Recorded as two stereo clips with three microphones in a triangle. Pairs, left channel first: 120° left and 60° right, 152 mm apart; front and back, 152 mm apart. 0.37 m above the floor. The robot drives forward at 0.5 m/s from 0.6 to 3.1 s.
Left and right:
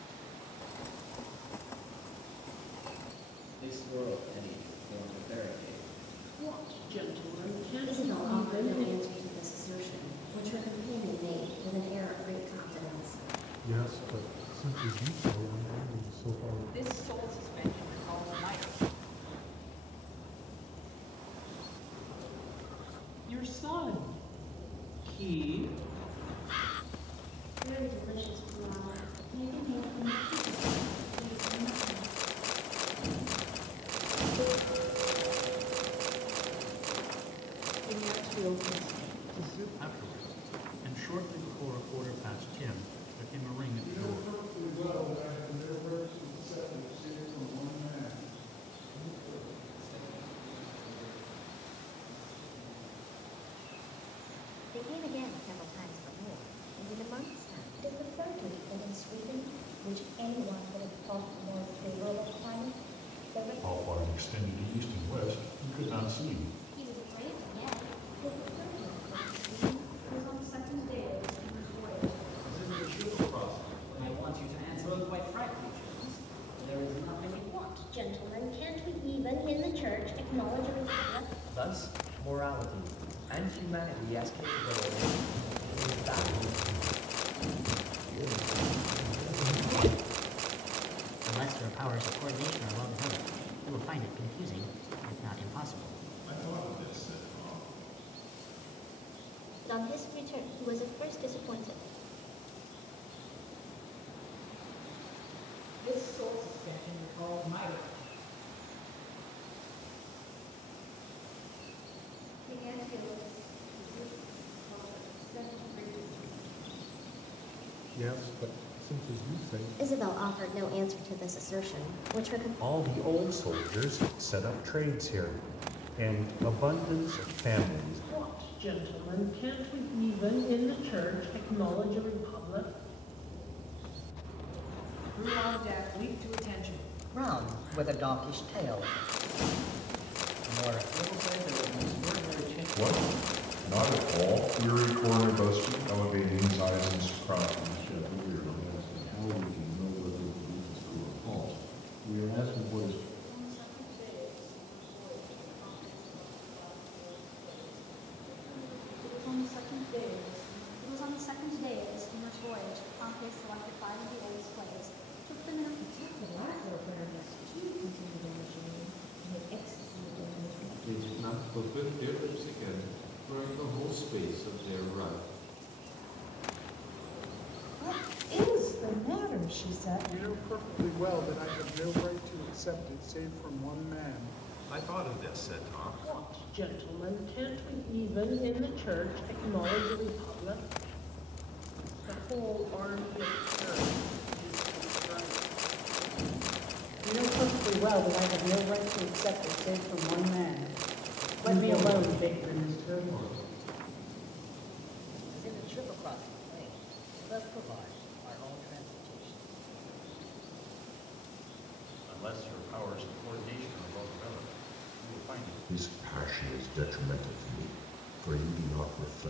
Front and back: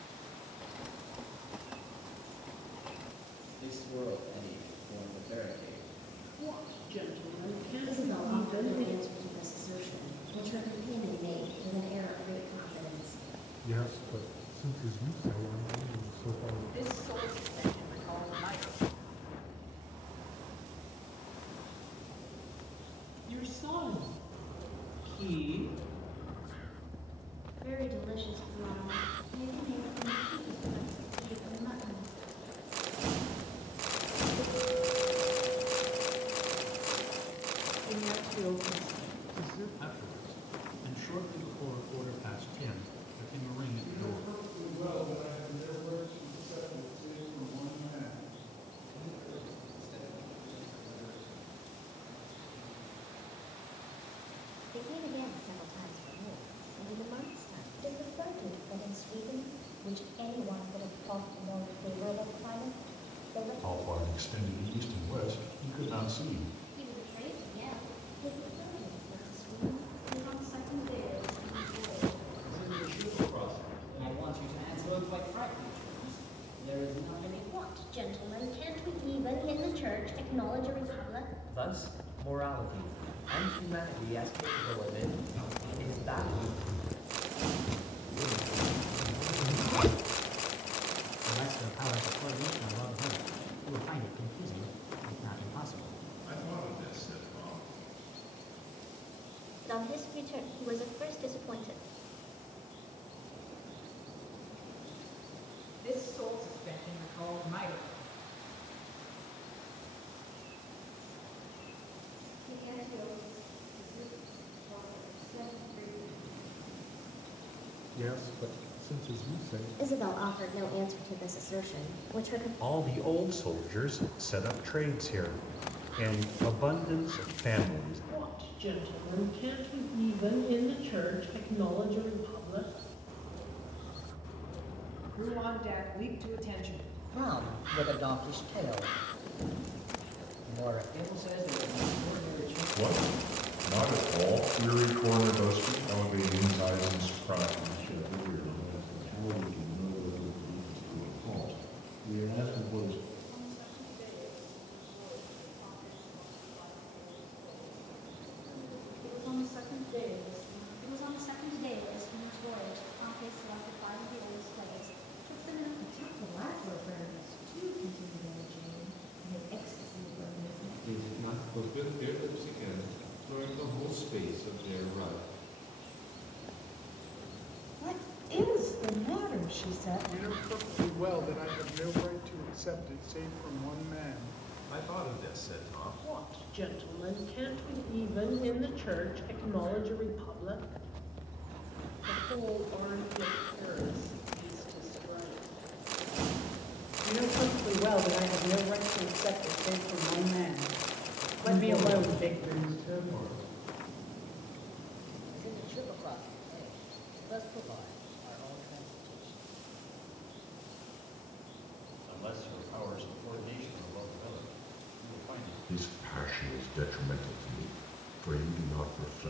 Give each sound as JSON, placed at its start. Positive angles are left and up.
{"t": 3.6, "sound": "a man speaking", "azimuth_deg": 140, "distance_m": 3.5}
{"t": 6.4, "sound": "a woman speaking", "azimuth_deg": 180, "distance_m": 4.0}
{"t": 7.9, "sound": "a woman speaking", "azimuth_deg": 165, "distance_m": 4.5}
{"t": 13.6, "sound": "a man speaking", "azimuth_deg": -55, "distance_m": 1.1}
{"t": 16.7, "sound": "a woman speaking", "azimuth_deg": 115, "distance_m": 1.9}
{"t": 23.3, "sound": "a woman speaking", "azimuth_deg": -155, "distance_m": 2.5}
{"t": 27.6, "sound": "a woman speaking", "azimuth_deg": 95, "distance_m": 4.0}
{"t": 34.4, "sound": "a clink", "azimuth_deg": 180, "distance_m": 6.5}
{"t": 37.9, "sound": "a woman speaking", "azimuth_deg": -60, "distance_m": 1.3}
{"t": 39.8, "sound": "a man speaking", "azimuth_deg": 25, "distance_m": 1.2}
{"t": 43.8, "sound": "a man speaking", "azimuth_deg": 140, "distance_m": 5.5}
{"t": 48.9, "sound": "a man speaking", "azimuth_deg": 95, "distance_m": 4.5}
{"t": 54.7, "sound": "a woman speaking", "azimuth_deg": -170, "distance_m": 0.9}
{"t": 57.8, "sound": "a woman speaking", "azimuth_deg": -115, "distance_m": 1.8}
{"t": 63.6, "sound": "a man speaking", "azimuth_deg": -130, "distance_m": 2.0}
{"t": 66.8, "sound": "a woman speaking", "azimuth_deg": 160, "distance_m": 3.0}
{"t": 68.2, "sound": "a woman speaking", "azimuth_deg": 145, "distance_m": 4.5}
{"t": 70.0, "sound": "a woman speaking", "azimuth_deg": 105, "distance_m": 4.0}
{"t": 72.4, "sound": "a man speaking", "azimuth_deg": -170, "distance_m": 4.0}
{"t": 74.0, "sound": "a man speaking", "azimuth_deg": 140, "distance_m": 4.5}
{"t": 77.5, "sound": "a woman speaking", "azimuth_deg": 95, "distance_m": 2.5}
{"t": 81.5, "sound": "a man speaking", "azimuth_deg": 70, "distance_m": 1.4}
{"t": 85.3, "sound": "a zipper", "azimuth_deg": -90, "distance_m": 0.5}
{"t": 91.3, "sound": "a man speaking", "azimuth_deg": 25, "distance_m": 1.1}
{"t": 96.2, "sound": "a man speaking", "azimuth_deg": 90, "distance_m": 4.5}
{"t": 99.7, "sound": "a woman speaking", "azimuth_deg": 100, "distance_m": 1.2}
{"t": 105.8, "sound": "a woman speaking", "azimuth_deg": 85, "distance_m": 4.5}
{"t": 112.5, "sound": "a woman speaking", "azimuth_deg": 135, "distance_m": 6.5}
{"t": 118.0, "sound": "a man speaking", "azimuth_deg": -125, "distance_m": 1.0}
{"t": 119.8, "sound": "a woman speaking", "azimuth_deg": 30, "distance_m": 0.8}
{"t": 122.6, "sound": "a man speaking", "azimuth_deg": -80, "distance_m": 0.9}
{"t": 128.1, "sound": "a woman speaking", "azimuth_deg": 180, "distance_m": 1.5}
{"t": 135.0, "sound": "a woman speaking", "azimuth_deg": 145, "distance_m": 2.5}
{"t": 137.1, "sound": "a man speaking", "azimuth_deg": -140, "distance_m": 1.2}
{"t": 140.9, "sound": "a man speaking", "azimuth_deg": -160, "distance_m": 2.0}
{"t": 142.8, "sound": "a man speaking", "azimuth_deg": 160, "distance_m": 1.5}
{"t": 147.6, "sound": "a man speaking", "azimuth_deg": 170, "distance_m": 2.5}
{"t": 153.1, "sound": "a woman speaking", "azimuth_deg": 180, "distance_m": 6.0}
{"t": 159.0, "sound": "a woman speaking", "azimuth_deg": 125, "distance_m": 1.4}
{"t": 160.8, "sound": "a woman speaking", "azimuth_deg": 180, "distance_m": 2.5}
{"t": 165.8, "sound": "a woman speaking", "azimuth_deg": 80, "distance_m": 4.0}
{"t": 170.8, "sound": "a man speaking", "azimuth_deg": 170, "distance_m": 3.0}
{"t": 177.8, "sound": "a woman speaking", "azimuth_deg": 75, "distance_m": 1.6}
{"t": 180.1, "sound": "a man speaking", "azimuth_deg": 110, "distance_m": 0.8}
{"t": 184.7, "sound": "a man speaking", "azimuth_deg": 40, "distance_m": 1.1}
{"t": 186.0, "sound": "a woman speaking", "azimuth_deg": 85, "distance_m": 1.2}
{"t": 192.1, "sound": "a woman speaking", "azimuth_deg": -165, "distance_m": 1.4}
{"t": 197.0, "sound": "a man speaking", "azimuth_deg": 95, "distance_m": 1.2}
{"t": 201.4, "sound": "a man speaking", "azimuth_deg": -170, "distance_m": 4.0}
{"t": 205.3, "sound": "a man speaking", "azimuth_deg": -140, "distance_m": 1.2}
{"t": 212.1, "sound": "a man speaking", "azimuth_deg": -160, "distance_m": 1.8}
{"t": 215.7, "sound": "a man speaking", "azimuth_deg": -60, "distance_m": 1.4}